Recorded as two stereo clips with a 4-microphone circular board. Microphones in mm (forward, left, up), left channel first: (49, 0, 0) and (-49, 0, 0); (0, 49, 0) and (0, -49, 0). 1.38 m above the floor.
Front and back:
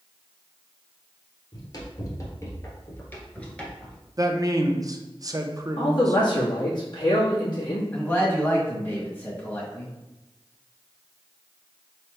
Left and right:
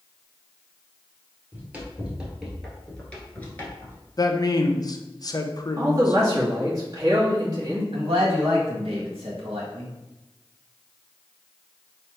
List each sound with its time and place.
1.5 s running footsteps: 25° right, 1.9 m; by 4.0 s 90° left, 1.5 m
4.2 s a man speaking: 135° left, 0.6 m
5.8 s a man speaking: 40° right, 2.0 m
7.9 s a man speaking: 70° right, 1.8 m